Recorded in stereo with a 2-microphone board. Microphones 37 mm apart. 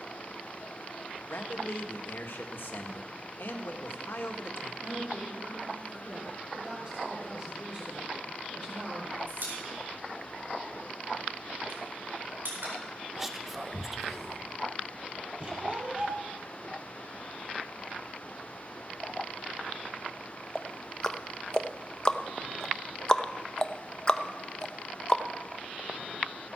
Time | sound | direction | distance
1.3 | a man speaking | 80° left | 1.8 m
4.8 | a woman speaking | 25° right (ahead or behind) | 5 m
9.3 | a pop | 70° right (ahead or behind) | 5 m
13.2 | whispering | 10° right (ahead or behind) | 1.2 m
15.4 | a squeak | 30° right (ahead or behind) | 3.5 m
20.6 | ticking | 20° left (ahead or behind) | 0.7 m